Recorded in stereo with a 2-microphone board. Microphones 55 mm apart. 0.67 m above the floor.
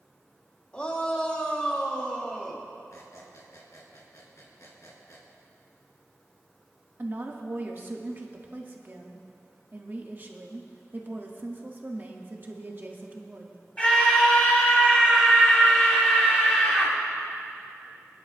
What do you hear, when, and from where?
0.7 s a shout: 20° left (ahead or behind), 2.0 m; by 2.6 s 15° left (ahead or behind), 4 m
2.9 s a squeak: 65° left (ahead or behind), 2.5 m
7.0 s a woman speaking: 40° right (ahead or behind), 1.3 m
13.8 s a scream: 20° left (ahead or behind), 4 m